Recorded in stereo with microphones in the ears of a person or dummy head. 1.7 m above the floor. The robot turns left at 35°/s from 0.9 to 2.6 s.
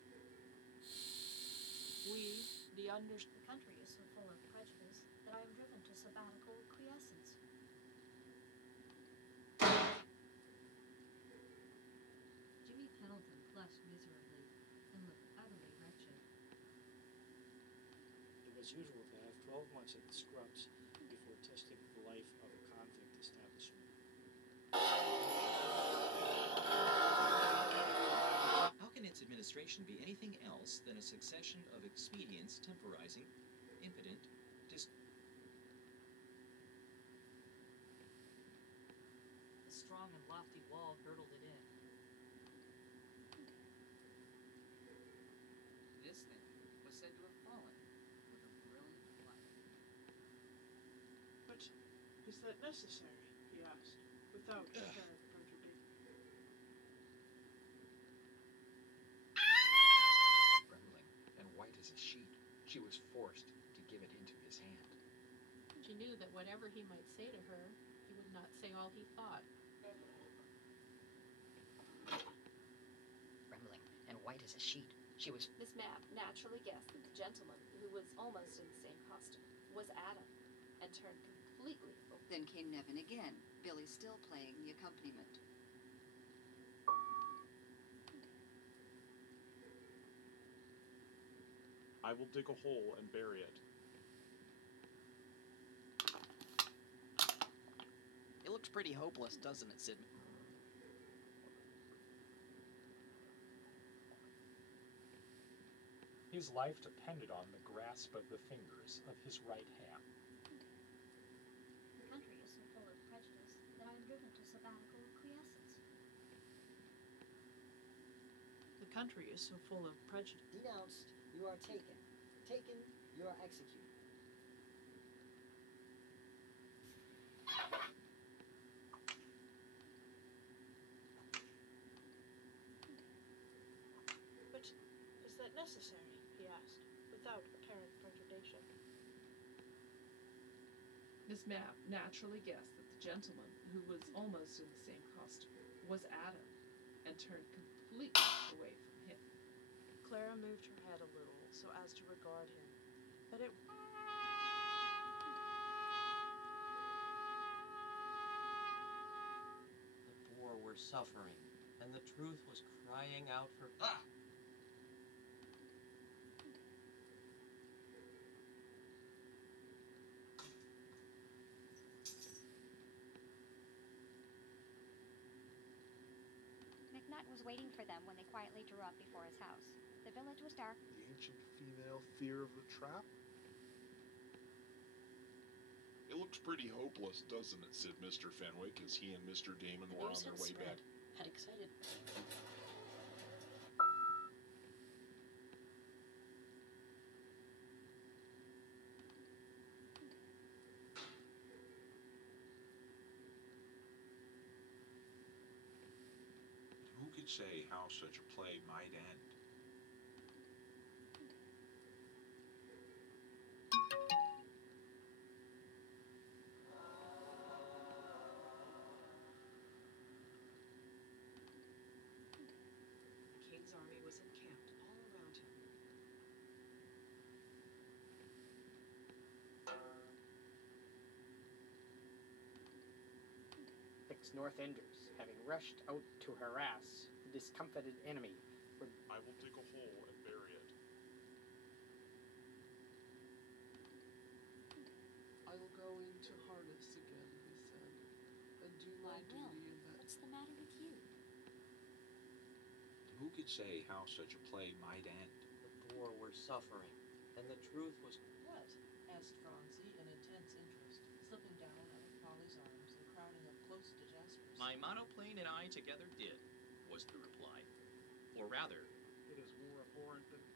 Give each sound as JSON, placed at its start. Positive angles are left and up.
{"t": 2.0, "sound": "a woman speaking", "side_deg": -50, "distance_m": 0.6}
{"t": 3.3, "sound": "a woman speaking", "side_deg": -80, "distance_m": 1.3}
{"t": 9.6, "sound": "a door slam", "side_deg": -50, "distance_m": 1.3}
{"t": 12.7, "sound": "a woman speaking", "side_deg": -75, "distance_m": 2.5}
{"t": 18.4, "sound": "a man speaking", "side_deg": -40, "distance_m": 1.0}
{"t": 24.7, "sound": "a zipper", "side_deg": -25, "distance_m": 0.8}
{"t": 28.8, "sound": "a man speaking", "side_deg": -50, "distance_m": 1.0}
{"t": 39.7, "sound": "a man speaking", "side_deg": 60, "distance_m": 1.0}
{"t": 46.0, "sound": "a man speaking", "side_deg": -50, "distance_m": 1.5}
{"t": 51.5, "sound": "a woman speaking", "side_deg": -65, "distance_m": 1.4}
{"t": 54.7, "sound": "a gasp", "side_deg": -40, "distance_m": 0.6}
{"t": 59.4, "sound": "a scream", "side_deg": 0, "distance_m": 1.2}
{"t": 60.7, "sound": "a man speaking", "side_deg": 45, "distance_m": 0.9}
{"t": 65.8, "sound": "a woman speaking", "side_deg": -60, "distance_m": 2.0}
{"t": 69.8, "sound": "a drawer", "side_deg": -60, "distance_m": 2.0}
{"t": 73.5, "sound": "a man speaking", "side_deg": 0, "distance_m": 0.9}
{"t": 75.6, "sound": "a woman speaking", "side_deg": -20, "distance_m": 0.7}
{"t": 82.3, "sound": "a woman speaking", "side_deg": 50, "distance_m": 1.0}
{"t": 86.9, "sound": "a piano", "side_deg": -50, "distance_m": 0.9}
{"t": 92.0, "sound": "a man speaking", "side_deg": 85, "distance_m": 0.5}
{"t": 96.0, "sound": "crushing", "side_deg": -80, "distance_m": 0.5}
{"t": 98.4, "sound": "a man speaking", "side_deg": 60, "distance_m": 0.5}
{"t": 100.1, "sound": "a splash", "side_deg": -70, "distance_m": 1.1}
{"t": 106.3, "sound": "a man speaking", "side_deg": 15, "distance_m": 1.2}
{"t": 112.0, "sound": "a woman speaking", "side_deg": -50, "distance_m": 1.7}
{"t": 118.8, "sound": "a woman speaking", "side_deg": -60, "distance_m": 0.7}
{"t": 120.5, "sound": "a man speaking", "side_deg": -40, "distance_m": 0.5}
{"t": 126.8, "sound": "a squeak", "side_deg": -15, "distance_m": 1.1}
{"t": 128.9, "sound": "a crack", "side_deg": -80, "distance_m": 0.6}
{"t": 134.5, "sound": "a woman speaking", "side_deg": -30, "distance_m": 0.8}
{"t": 141.3, "sound": "a woman speaking", "side_deg": -40, "distance_m": 1.0}
{"t": 148.2, "sound": "a clap", "side_deg": 35, "distance_m": 0.7}
{"t": 150.0, "sound": "a woman speaking", "side_deg": 75, "distance_m": 0.7}
{"t": 153.7, "sound": "a trumpet", "side_deg": -55, "distance_m": 2.5}
{"t": 160.1, "sound": "a man speaking", "side_deg": 75, "distance_m": 1.3}
{"t": 163.8, "sound": "a shout", "side_deg": 65, "distance_m": 1.4}
{"t": 170.4, "sound": "keys jangling", "side_deg": -60, "distance_m": 2.5}
{"t": 176.9, "sound": "a woman speaking", "side_deg": 10, "distance_m": 0.5}
{"t": 180.9, "sound": "a man speaking", "side_deg": 20, "distance_m": 0.6}
{"t": 186.1, "sound": "a man speaking", "side_deg": -35, "distance_m": 1.0}
{"t": 189.9, "sound": "a woman speaking", "side_deg": -35, "distance_m": 1.4}
{"t": 191.8, "sound": "a squeak", "side_deg": -40, "distance_m": 2.5}
{"t": 193.8, "sound": "a piano", "side_deg": 20, "distance_m": 0.8}
{"t": 200.9, "sound": "a gunshot", "side_deg": -60, "distance_m": 2.0}
{"t": 206.8, "sound": "a man speaking", "side_deg": -75, "distance_m": 1.3}
{"t": 213.7, "sound": "an alarm", "side_deg": 50, "distance_m": 0.6}
{"t": 216.6, "sound": "singing", "side_deg": 70, "distance_m": 0.7}
{"t": 223.3, "sound": "a woman speaking", "side_deg": -45, "distance_m": 2.0}
{"t": 229.7, "sound": "a snare drum", "side_deg": -70, "distance_m": 1.1}
{"t": 234.1, "sound": "a man speaking", "side_deg": 0, "distance_m": 0.6}
{"t": 239.1, "sound": "a man speaking", "side_deg": 65, "distance_m": 1.0}
{"t": 245.5, "sound": "a woman speaking", "side_deg": -20, "distance_m": 0.6}
{"t": 249.0, "sound": "a woman speaking", "side_deg": 40, "distance_m": 0.9}
{"t": 253.0, "sound": "a man speaking", "side_deg": -20, "distance_m": 1.1}
{"t": 255.6, "sound": "a man speaking", "side_deg": 25, "distance_m": 1.1}
{"t": 258.4, "sound": "a woman speaking", "side_deg": -45, "distance_m": 1.5}
{"t": 264.6, "sound": "a man speaking", "side_deg": -65, "distance_m": 0.8}
{"t": 269.3, "sound": "a man speaking", "side_deg": 35, "distance_m": 0.6}